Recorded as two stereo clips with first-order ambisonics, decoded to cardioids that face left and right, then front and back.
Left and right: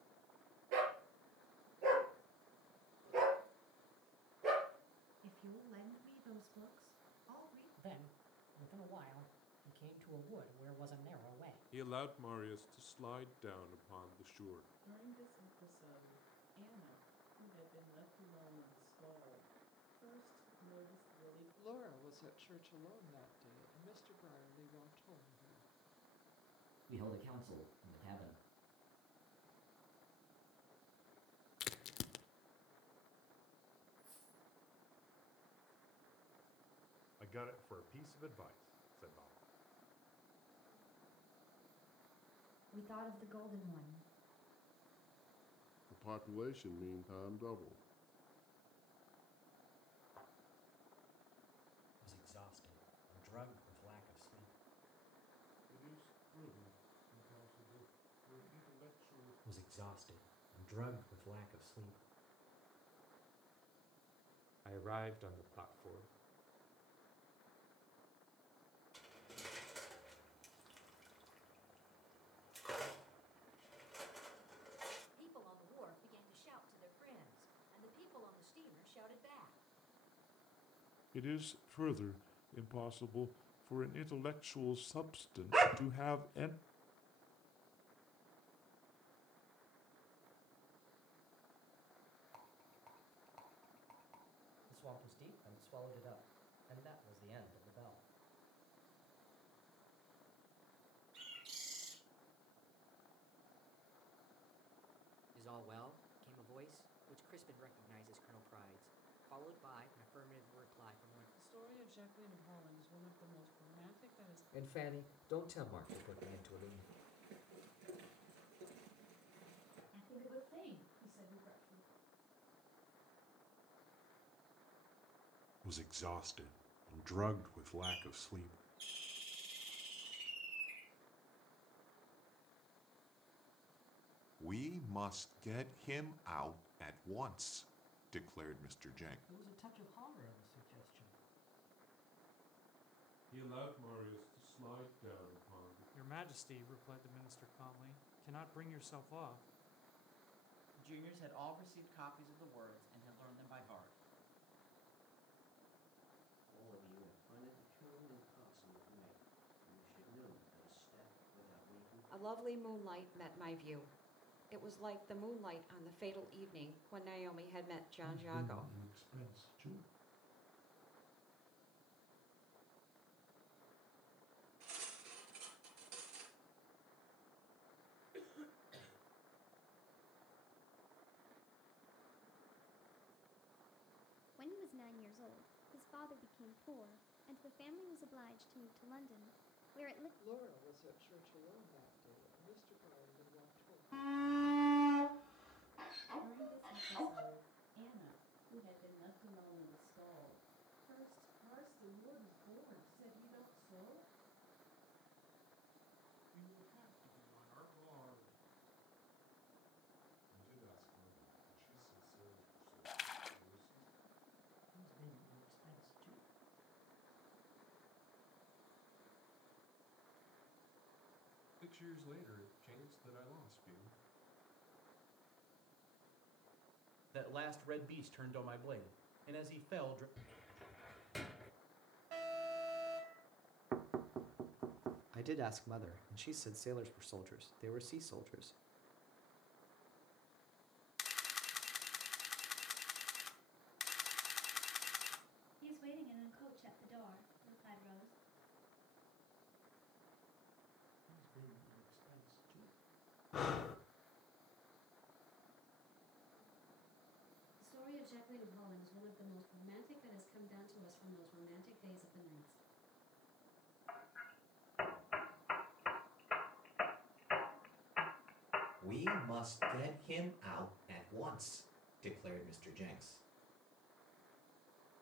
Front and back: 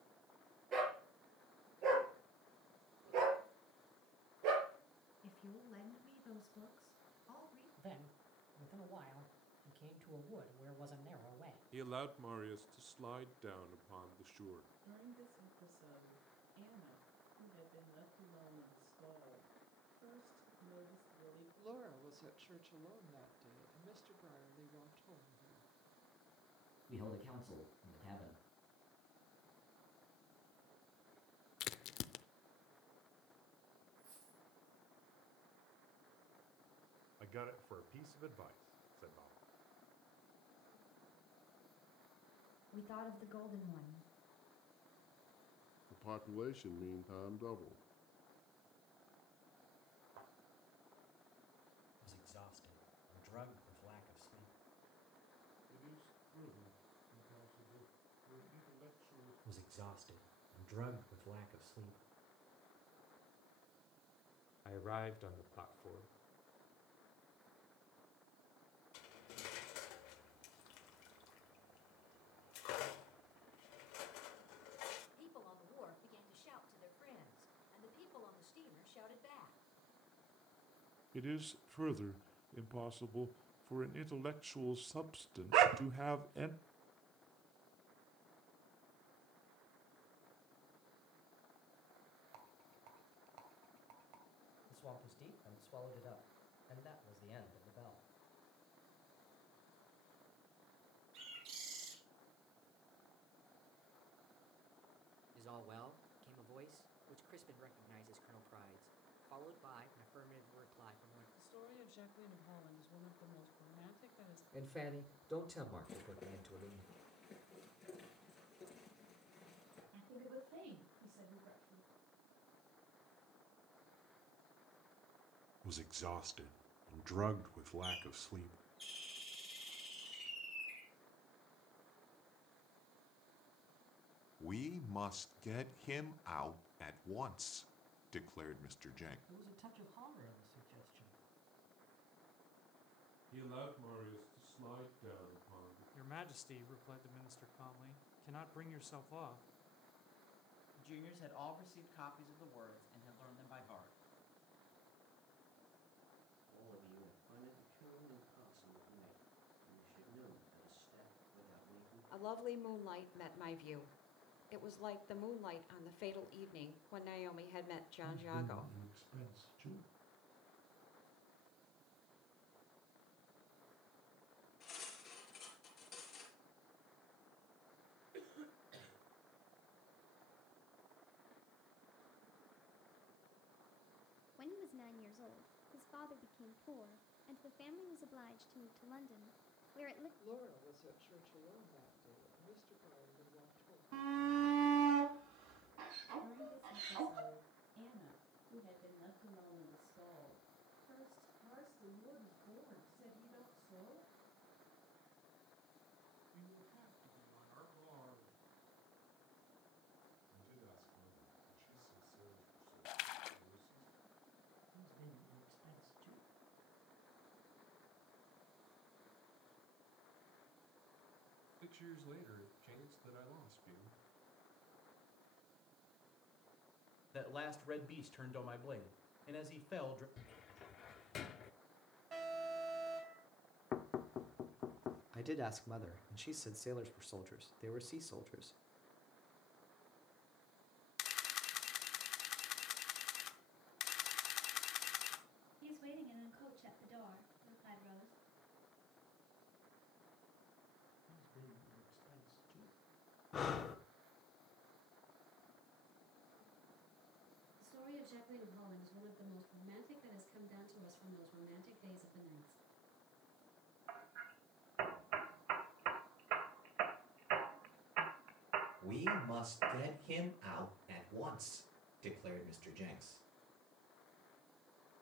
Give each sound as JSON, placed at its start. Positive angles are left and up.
{"t": 0.7, "sound": "a dog barking", "azimuth_deg": -115, "distance_m": 5.0}
{"t": 5.2, "sound": "a woman speaking", "azimuth_deg": -75, "distance_m": 5.5}
{"t": 7.8, "sound": "a man speaking", "azimuth_deg": -115, "distance_m": 2.5}
{"t": 11.7, "sound": "a man speaking", "azimuth_deg": 130, "distance_m": 0.7}
{"t": 14.8, "sound": "a woman speaking", "azimuth_deg": -155, "distance_m": 7.5}
{"t": 21.6, "sound": "a woman speaking", "azimuth_deg": 120, "distance_m": 1.2}
{"t": 26.9, "sound": "a man speaking", "azimuth_deg": -90, "distance_m": 4.0}
{"t": 31.6, "sound": "a crack", "azimuth_deg": 40, "distance_m": 0.5}
{"t": 34.0, "sound": "a dropped coin", "azimuth_deg": -155, "distance_m": 8.0}
{"t": 37.2, "sound": "a man speaking", "azimuth_deg": -175, "distance_m": 1.0}
{"t": 42.7, "sound": "a woman speaking", "azimuth_deg": -5, "distance_m": 2.0}
{"t": 45.9, "sound": "a man speaking", "azimuth_deg": 25, "distance_m": 0.7}
{"t": 50.2, "sound": "a thud", "azimuth_deg": 175, "distance_m": 7.0}
{"t": 52.0, "sound": "a man speaking", "azimuth_deg": 30, "distance_m": 3.0}
{"t": 55.7, "sound": "a man speaking", "azimuth_deg": -130, "distance_m": 5.5}
{"t": 59.5, "sound": "a man speaking", "azimuth_deg": -150, "distance_m": 1.5}
{"t": 64.7, "sound": "a man speaking", "azimuth_deg": -35, "distance_m": 1.4}
{"t": 68.9, "sound": "cutlery clinking", "azimuth_deg": -5, "distance_m": 0.9}
{"t": 75.2, "sound": "a woman speaking", "azimuth_deg": -35, "distance_m": 2.5}
{"t": 81.1, "sound": "a man speaking", "azimuth_deg": 110, "distance_m": 0.7}
{"t": 85.5, "sound": "a dog barking", "azimuth_deg": -160, "distance_m": 0.8}
{"t": 92.3, "sound": "a rattle", "azimuth_deg": -160, "distance_m": 2.0}
{"t": 94.7, "sound": "a man speaking", "azimuth_deg": -50, "distance_m": 2.5}
{"t": 101.1, "sound": "a bird", "azimuth_deg": -145, "distance_m": 8.5}
{"t": 105.3, "sound": "a man speaking", "azimuth_deg": -145, "distance_m": 1.2}
{"t": 111.4, "sound": "a woman speaking", "azimuth_deg": -10, "distance_m": 2.0}
{"t": 114.5, "sound": "a man speaking", "azimuth_deg": 95, "distance_m": 1.6}
{"t": 115.8, "sound": "a rattle", "azimuth_deg": -75, "distance_m": 5.5}
{"t": 119.9, "sound": "a woman speaking", "azimuth_deg": -160, "distance_m": 4.0}
{"t": 125.6, "sound": "a man speaking", "azimuth_deg": -150, "distance_m": 0.9}
{"t": 127.8, "sound": "a bird", "azimuth_deg": -105, "distance_m": 5.0}
{"t": 134.4, "sound": "a man speaking", "azimuth_deg": -5, "distance_m": 0.6}
{"t": 139.3, "sound": "a man speaking", "azimuth_deg": 150, "distance_m": 3.0}
{"t": 143.3, "sound": "a man speaking", "azimuth_deg": -145, "distance_m": 4.0}
{"t": 145.9, "sound": "a man speaking", "azimuth_deg": 45, "distance_m": 1.0}
{"t": 150.8, "sound": "a woman speaking", "azimuth_deg": -50, "distance_m": 3.0}
{"t": 156.5, "sound": "a man speaking", "azimuth_deg": -165, "distance_m": 7.0}
{"t": 162.1, "sound": "a woman speaking", "azimuth_deg": -10, "distance_m": 1.5}
{"t": 168.0, "sound": "a man speaking", "azimuth_deg": -140, "distance_m": 7.0}
{"t": 174.6, "sound": "cutlery clinking", "azimuth_deg": -65, "distance_m": 4.5}
{"t": 178.1, "sound": "a cough", "azimuth_deg": -155, "distance_m": 8.0}
{"t": 184.4, "sound": "a woman speaking", "azimuth_deg": 35, "distance_m": 0.6}
{"t": 190.2, "sound": "a woman speaking", "azimuth_deg": 60, "distance_m": 1.8}
{"t": 193.9, "sound": "a shout", "azimuth_deg": -175, "distance_m": 6.5}
{"t": 196.2, "sound": "a woman speaking", "azimuth_deg": -115, "distance_m": 4.0}
{"t": 201.4, "sound": "a woman speaking", "azimuth_deg": -115, "distance_m": 3.5}
{"t": 206.3, "sound": "a man speaking", "azimuth_deg": -140, "distance_m": 5.5}
{"t": 210.3, "sound": "a man speaking", "azimuth_deg": -165, "distance_m": 8.5}
{"t": 212.8, "sound": "a splash", "azimuth_deg": 25, "distance_m": 0.6}
{"t": 214.7, "sound": "a man speaking", "azimuth_deg": -170, "distance_m": 4.5}
{"t": 221.6, "sound": "a man speaking", "azimuth_deg": -175, "distance_m": 2.5}
{"t": 227.1, "sound": "a man speaking", "azimuth_deg": -70, "distance_m": 2.0}
{"t": 230.2, "sound": "a cupboard door", "azimuth_deg": 0, "distance_m": 0.8}
{"t": 232.1, "sound": "an alarm", "azimuth_deg": -115, "distance_m": 5.0}
{"t": 233.7, "sound": "knocking", "azimuth_deg": -45, "distance_m": 0.6}
{"t": 235.1, "sound": "a man speaking", "azimuth_deg": -95, "distance_m": 1.0}
{"t": 241.0, "sound": "a camera shutter", "azimuth_deg": 25, "distance_m": 0.8}
{"t": 245.6, "sound": "a woman speaking", "azimuth_deg": -155, "distance_m": 9.5}
{"t": 251.1, "sound": "a man speaking", "azimuth_deg": -65, "distance_m": 4.0}
{"t": 253.3, "sound": "breathing", "azimuth_deg": 45, "distance_m": 1.3}
{"t": 257.6, "sound": "a woman speaking", "azimuth_deg": -155, "distance_m": 8.5}
{"t": 263.9, "sound": "hammering", "azimuth_deg": 170, "distance_m": 2.5}
{"t": 268.8, "sound": "a man speaking", "azimuth_deg": -145, "distance_m": 9.5}